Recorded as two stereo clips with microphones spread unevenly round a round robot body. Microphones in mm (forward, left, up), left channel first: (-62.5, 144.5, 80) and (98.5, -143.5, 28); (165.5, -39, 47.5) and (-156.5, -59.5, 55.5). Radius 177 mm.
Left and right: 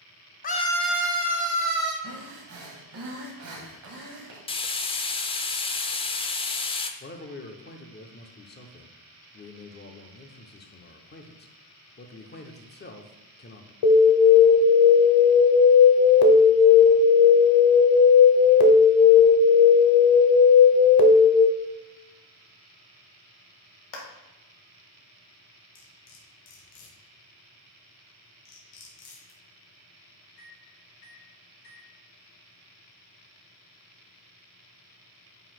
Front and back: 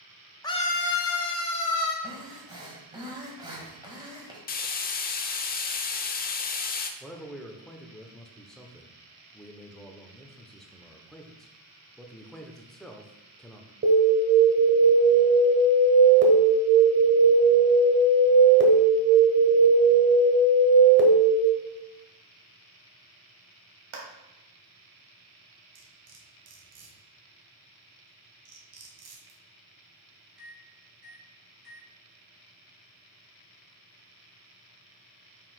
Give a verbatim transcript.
Whatever we are acquainted with must be something. We may draw long inferences from our acquaintance, but the acquaintance itself cannot.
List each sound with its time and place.
0.4 s a scream: 65° left, 1.0 m; by 1.9 s 15° right, 1.9 m
2.0 s breathing: 100° right, 1.9 m
4.5 s frying: 40° left, 0.7 m
7.0 s a man speaking: 85° left, 0.8 m
13.8 s an alarm: 130° left, 1.1 m
23.9 s a clap: 150° left, 1.9 m
25.8 s cutlery clinking: 150° left, 2 m
30.4 s a microwave: 120° left, 3.5 m